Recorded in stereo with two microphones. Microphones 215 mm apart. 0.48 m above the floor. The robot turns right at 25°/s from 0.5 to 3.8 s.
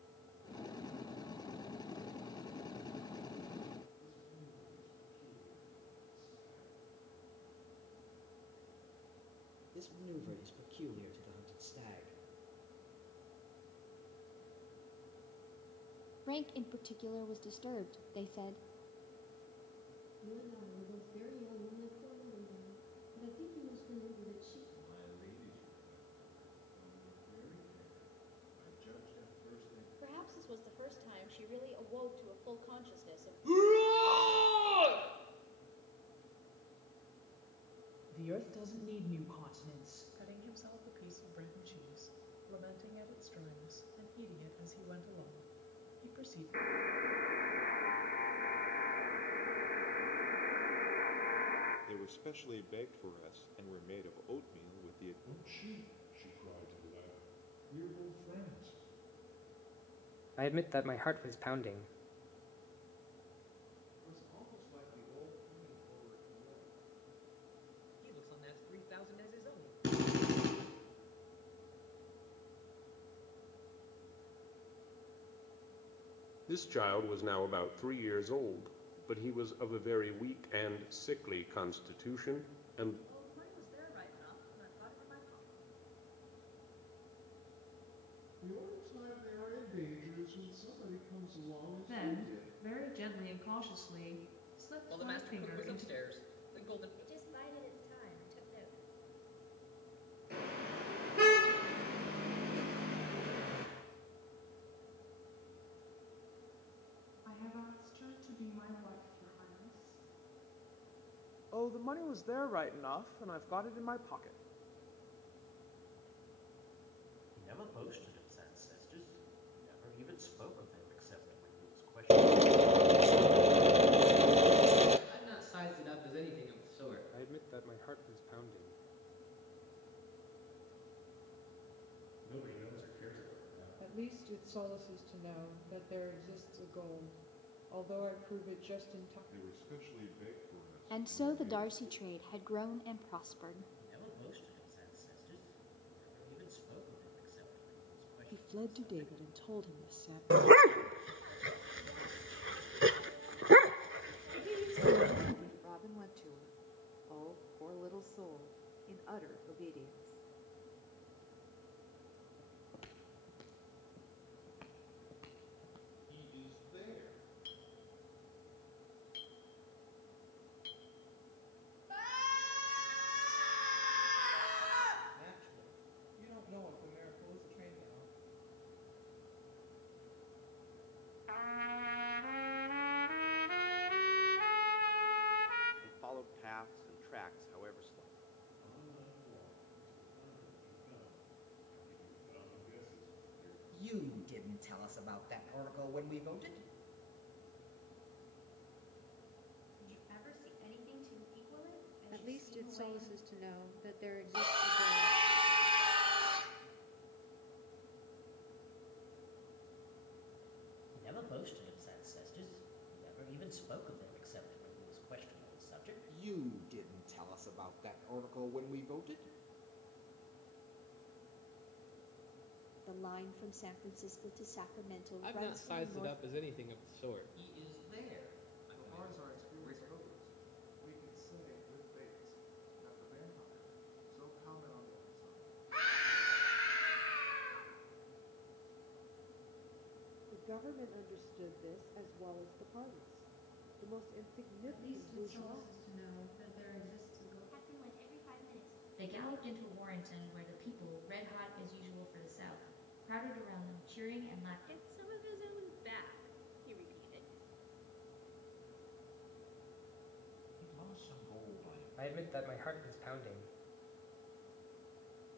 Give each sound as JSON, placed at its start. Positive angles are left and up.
{"t": 4.0, "sound": "a man speaking", "side_deg": 45, "distance_m": 8.0}
{"t": 9.7, "sound": "a man speaking", "side_deg": -30, "distance_m": 1.6}
{"t": 16.3, "sound": "a woman speaking", "side_deg": 20, "distance_m": 0.8}
{"t": 20.2, "sound": "a woman speaking", "side_deg": 5, "distance_m": 8.0}
{"t": 24.7, "sound": "a man speaking", "side_deg": 40, "distance_m": 7.0}
{"t": 30.0, "sound": "a woman speaking", "side_deg": -30, "distance_m": 1.9}
{"t": 33.5, "sound": "a shout", "side_deg": -30, "distance_m": 1.8}
{"t": 38.1, "sound": "a woman speaking", "side_deg": 0, "distance_m": 1.7}
{"t": 40.1, "sound": "a woman speaking", "side_deg": -65, "distance_m": 2.0}
{"t": 46.5, "sound": "a buzzer", "side_deg": 45, "distance_m": 1.5}
{"t": 51.9, "sound": "a man speaking", "side_deg": 30, "distance_m": 0.9}
{"t": 55.2, "sound": "a man speaking", "side_deg": -35, "distance_m": 8.5}
{"t": 60.4, "sound": "a man speaking", "side_deg": 10, "distance_m": 0.7}
{"t": 64.0, "sound": "a man speaking", "side_deg": 15, "distance_m": 8.5}
{"t": 68.0, "sound": "a man speaking", "side_deg": 55, "distance_m": 1.7}
{"t": 69.8, "sound": "a drill", "side_deg": -55, "distance_m": 4.0}
{"t": 76.5, "sound": "a man speaking", "side_deg": 15, "distance_m": 1.1}
{"t": 83.1, "sound": "a woman speaking", "side_deg": -60, "distance_m": 3.5}
{"t": 88.4, "sound": "a man speaking", "side_deg": -80, "distance_m": 6.0}
{"t": 91.9, "sound": "a woman speaking", "side_deg": 45, "distance_m": 5.0}
{"t": 94.9, "sound": "a man speaking", "side_deg": 60, "distance_m": 2.5}
{"t": 97.0, "sound": "a woman speaking", "side_deg": 45, "distance_m": 2.5}
{"t": 100.3, "sound": "a car horn", "side_deg": -45, "distance_m": 6.5}
{"t": 107.2, "sound": "a woman speaking", "side_deg": 20, "distance_m": 4.5}
{"t": 111.5, "sound": "a woman speaking", "side_deg": 15, "distance_m": 0.8}
{"t": 117.4, "sound": "a man speaking", "side_deg": -10, "distance_m": 3.5}
{"t": 122.1, "sound": "a drill", "side_deg": -30, "distance_m": 0.6}
{"t": 125.1, "sound": "a man speaking", "side_deg": 0, "distance_m": 6.5}
{"t": 127.1, "sound": "a man speaking", "side_deg": 20, "distance_m": 0.7}
{"t": 132.2, "sound": "a man speaking", "side_deg": 25, "distance_m": 7.5}
{"t": 133.8, "sound": "a woman speaking", "side_deg": -30, "distance_m": 1.6}
{"t": 139.3, "sound": "a man speaking", "side_deg": -75, "distance_m": 3.0}
{"t": 140.9, "sound": "a woman speaking", "side_deg": 20, "distance_m": 0.8}
{"t": 143.8, "sound": "a man speaking", "side_deg": 65, "distance_m": 4.0}
{"t": 148.3, "sound": "a woman speaking", "side_deg": -25, "distance_m": 0.8}
{"t": 150.3, "sound": "a dog barking", "side_deg": -65, "distance_m": 0.6}
{"t": 154.3, "sound": "a woman speaking", "side_deg": -30, "distance_m": 4.0}
{"t": 155.6, "sound": "a woman speaking", "side_deg": -5, "distance_m": 1.0}
{"t": 162.4, "sound": "footsteps", "side_deg": 35, "distance_m": 2.5}
{"t": 166.1, "sound": "a man speaking", "side_deg": 20, "distance_m": 7.0}
{"t": 167.4, "sound": "a clink", "side_deg": 45, "distance_m": 1.2}
{"t": 171.9, "sound": "a shout", "side_deg": -40, "distance_m": 4.0}
{"t": 175.2, "sound": "a woman speaking", "side_deg": -45, "distance_m": 1.9}
{"t": 181.3, "sound": "a trumpet", "side_deg": -45, "distance_m": 0.8}
{"t": 185.8, "sound": "a man speaking", "side_deg": 5, "distance_m": 0.8}
{"t": 188.6, "sound": "a man speaking", "side_deg": 45, "distance_m": 7.0}
{"t": 193.7, "sound": "a man speaking", "side_deg": -55, "distance_m": 2.5}
{"t": 199.8, "sound": "a woman speaking", "side_deg": 40, "distance_m": 4.0}
{"t": 202.1, "sound": "a woman speaking", "side_deg": -45, "distance_m": 0.9}
{"t": 204.3, "sound": "a scream", "side_deg": -25, "distance_m": 1.2}
{"t": 210.9, "sound": "a man speaking", "side_deg": 40, "distance_m": 3.0}
{"t": 216.1, "sound": "a man speaking", "side_deg": -30, "distance_m": 1.1}
{"t": 222.9, "sound": "a woman speaking", "side_deg": 25, "distance_m": 1.2}
{"t": 225.2, "sound": "a man speaking", "side_deg": 35, "distance_m": 1.1}
{"t": 227.4, "sound": "a man speaking", "side_deg": -70, "distance_m": 5.0}
{"t": 228.8, "sound": "a man speaking", "side_deg": -15, "distance_m": 4.5}
{"t": 235.7, "sound": "a scream", "side_deg": -80, "distance_m": 6.0}
{"t": 240.3, "sound": "a woman speaking", "side_deg": -30, "distance_m": 0.9}
{"t": 244.7, "sound": "a woman speaking", "side_deg": 50, "distance_m": 8.0}
{"t": 247.5, "sound": "a woman speaking", "side_deg": 5, "distance_m": 5.5}
{"t": 249.0, "sound": "a woman speaking", "side_deg": -60, "distance_m": 3.5}
{"t": 254.7, "sound": "a woman speaking", "side_deg": -55, "distance_m": 1.2}
{"t": 260.6, "sound": "a man speaking", "side_deg": 35, "distance_m": 4.0}
{"t": 262.0, "sound": "a man speaking", "side_deg": 10, "distance_m": 3.0}